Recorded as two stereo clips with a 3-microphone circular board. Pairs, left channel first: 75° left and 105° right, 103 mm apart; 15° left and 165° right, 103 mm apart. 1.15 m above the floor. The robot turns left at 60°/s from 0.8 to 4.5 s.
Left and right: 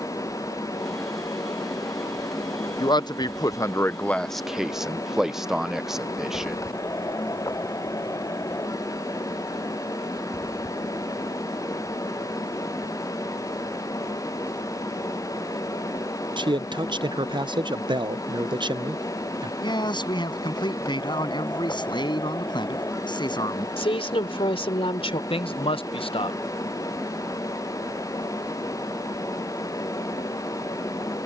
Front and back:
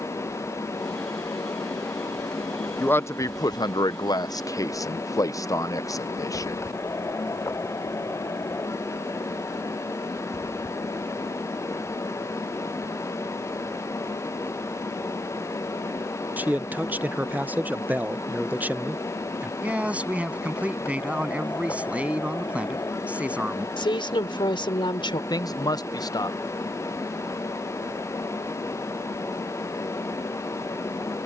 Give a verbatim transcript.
You ought to be put under a glass case and placed on exhibition. She had touched in her passage a bell near the chimney. Yes, we have complete data on every slave on the planet. Caesar. Season and fry some lamb chop. Things must be stopped.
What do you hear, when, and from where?
2.8 s a man speaking: 80° left; by 6.6 s 20° right
16.4 s a man speaking: 100° right
19.6 s a man speaking: 115° left
23.8 s a woman speaking: 50° left
25.3 s a man speaking: 60° left